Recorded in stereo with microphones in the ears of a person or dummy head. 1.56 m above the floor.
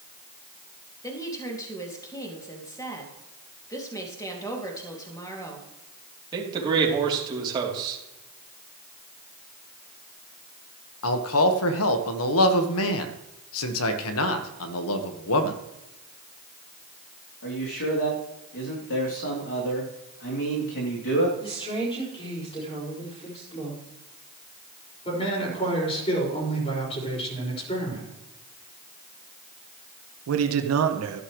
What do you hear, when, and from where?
1.0 s a woman speaking: 15° left (ahead or behind), 2.5 m
6.3 s a man speaking: 25° right (ahead or behind), 3 m
11.0 s a man speaking: 75° left (ahead or behind), 1.5 m
17.4 s a man speaking: 60° left (ahead or behind), 3.5 m
21.4 s a woman speaking: 25° left (ahead or behind), 5.5 m
25.1 s a man speaking: 25° left (ahead or behind), 6 m
30.3 s a man speaking: 90° right, 1.6 m